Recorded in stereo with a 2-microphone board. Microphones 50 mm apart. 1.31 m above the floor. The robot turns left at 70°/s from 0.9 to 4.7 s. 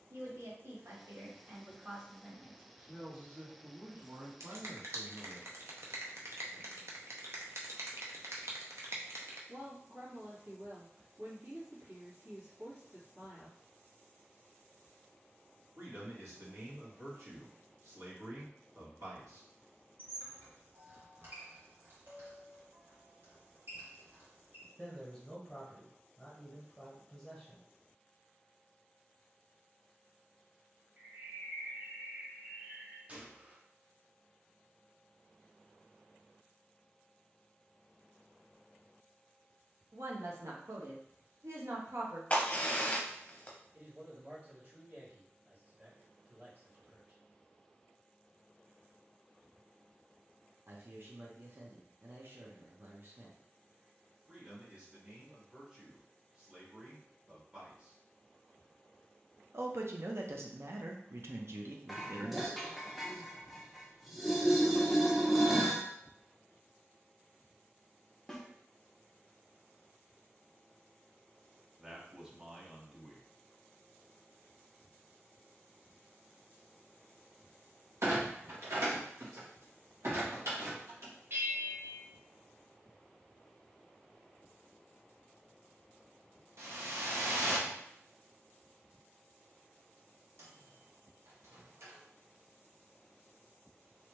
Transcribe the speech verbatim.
You would be a thief, I fear, and would cause imprisonment. Smells as if the woods weren't finely for here. Well, grumble as he will, when Venus appears, he is forced to smile. Freedom is the name of virtue, slavery of vice. Then there is no property, not even private possession. One must not quote it. It is not proper. It is one of the marks of a true Yankee, I suspect, to like such a perch. I fear she might be offended, and I assured her of my respect. Freedom is the name of virtue, slavery of vice. Oh, but you know that doesn't matter, returned Judy with bitterness. That was my undoing.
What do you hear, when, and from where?
0.1 s a woman speaking: 100° right, 1.4 m; by 2.7 s 135° left, 1.4 m
2.8 s a man speaking: 40° left, 1.4 m; by 5.4 s 95° right, 1.4 m
4.4 s a finger snap: 70° right (ahead or behind), 0.7 m; by 9.4 s 65° right (ahead or behind), 0.7 m
9.5 s a woman speaking: 55° right (ahead or behind), 1.9 m
15.8 s a man speaking: 75° right (ahead or behind), 1.7 m
20.0 s a squeak: 50° right (ahead or behind), 1.5 m
24.8 s a man speaking: centre (ahead or behind), 1.1 m
31.0 s a bird: 25° right (ahead or behind), 1.2 m
33.1 s a gunshot: 25° right (ahead or behind), 0.7 m
39.9 s a woman speaking: 70° right (ahead or behind), 0.9 m
42.3 s a crack: 30° left (ahead or behind), 0.7 m
43.7 s a man speaking: 40° right (ahead or behind), 1.9 m
50.7 s a man speaking: 50° right (ahead or behind), 0.8 m
54.3 s a man speaking: 20° right (ahead or behind), 1.6 m
59.5 s a man speaking: 60° right (ahead or behind), 0.6 m
61.9 s dishes clattering: centre (ahead or behind), 0.6 m
68.3 s a snare drum: 5° left (ahead or behind), 0.6 m
71.8 s a man speaking: 15° right (ahead or behind), 0.9 m
78.0 s a clunk: 70° right (ahead or behind), 1.4 m
81.3 s a bell: 50° right (ahead or behind), 0.8 m
86.6 s a whoosh: 65° right (ahead or behind), 0.8 m
90.4 s a microwave: 70° right (ahead or behind), 1.0 m